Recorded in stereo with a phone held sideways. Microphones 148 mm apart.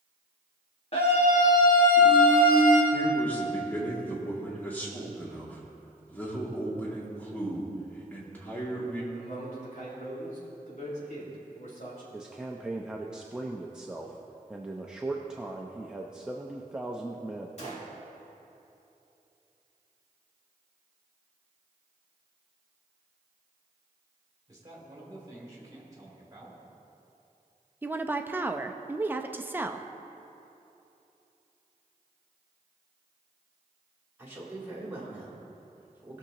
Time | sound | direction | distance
0.9 | a scream | 40° left (ahead or behind) | 1.1 m
2.9 | a man speaking | 10° left (ahead or behind) | 2 m
9.1 | a man speaking | 65° left (ahead or behind) | 3.5 m
12.1 | a man speaking | 5° right (ahead or behind) | 0.6 m
17.6 | a gunshot | 50° left (ahead or behind) | 2.5 m
24.5 | a man speaking | 25° right (ahead or behind) | 2.5 m
27.8 | a woman speaking | 15° right (ahead or behind) | 0.6 m
34.2 | a man speaking | 15° right (ahead or behind) | 2.5 m